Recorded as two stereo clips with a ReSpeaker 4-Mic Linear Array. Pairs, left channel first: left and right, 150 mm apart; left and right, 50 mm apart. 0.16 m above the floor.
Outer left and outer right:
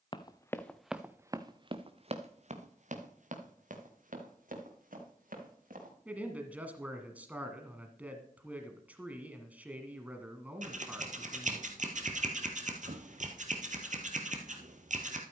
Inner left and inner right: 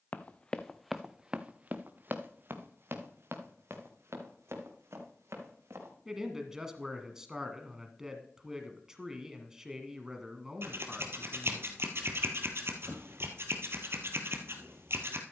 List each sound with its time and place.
0.1 s running footsteps: 35° left (ahead or behind), 0.8 m; by 6.0 s 75° right (ahead or behind), 3.5 m
6.0 s a man speaking: 10° right (ahead or behind), 1.4 m
10.6 s scissors: 65° right (ahead or behind), 1.5 m